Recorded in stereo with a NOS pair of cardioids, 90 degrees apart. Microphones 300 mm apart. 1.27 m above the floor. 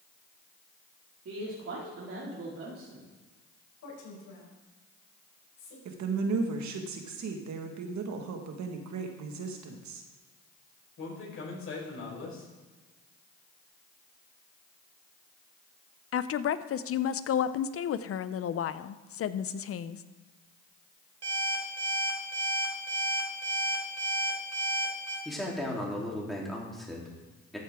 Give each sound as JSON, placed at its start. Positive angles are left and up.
{"t": 1.2, "sound": "a man speaking", "azimuth_deg": -50, "distance_m": 2.5}
{"t": 3.8, "sound": "a woman speaking", "azimuth_deg": 60, "distance_m": 5.0}
{"t": 5.8, "sound": "a woman speaking", "azimuth_deg": -70, "distance_m": 1.8}
{"t": 11.0, "sound": "a man speaking", "azimuth_deg": 45, "distance_m": 5.0}
{"t": 16.1, "sound": "a woman speaking", "azimuth_deg": 50, "distance_m": 0.7}
{"t": 21.2, "sound": "an alarm clock", "azimuth_deg": -60, "distance_m": 3.0}
{"t": 25.2, "sound": "a man speaking", "azimuth_deg": 0, "distance_m": 3.5}